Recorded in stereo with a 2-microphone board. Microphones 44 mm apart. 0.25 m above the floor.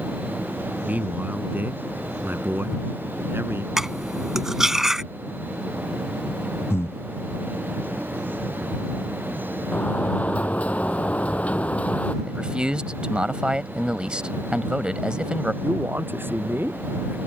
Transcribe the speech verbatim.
Meanwhile, Dick, my boy, never you. Hmm. Refused to modify it in the least, and voted as if in... You want to see me?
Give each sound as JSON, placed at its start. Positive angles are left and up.
{"t": 0.8, "sound": "a man speaking", "side_deg": -35}
{"t": 3.8, "sound": "cutlery clinking", "side_deg": -10}
{"t": 6.7, "sound": "breathing", "side_deg": 80}
{"t": 9.7, "sound": "a sliding door", "side_deg": 35}
{"t": 12.2, "sound": "a man speaking", "side_deg": -20}
{"t": 15.6, "sound": "a man speaking", "side_deg": -50}